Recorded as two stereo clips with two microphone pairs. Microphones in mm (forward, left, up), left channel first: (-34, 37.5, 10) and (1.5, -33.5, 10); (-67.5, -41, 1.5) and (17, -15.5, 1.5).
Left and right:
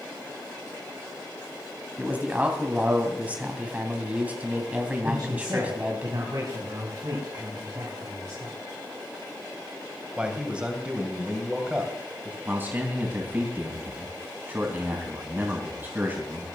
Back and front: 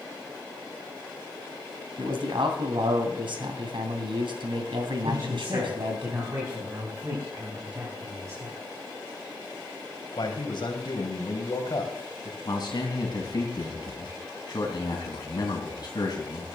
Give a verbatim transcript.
It was the alpha row this happy family used to make every matching shirt led. Did not wait for the whole fleet coming back from the sky. While he was undoing when he woke up. While standing at their feet the other day, shortly after my memorable excursion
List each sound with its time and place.
2.0 s a man speaking: 5° left, 3 m
5.0 s a man speaking: 35° right, 4 m
10.2 s a man speaking: 140° right, 3 m
12.4 s a man speaking: 130° right, 3.5 m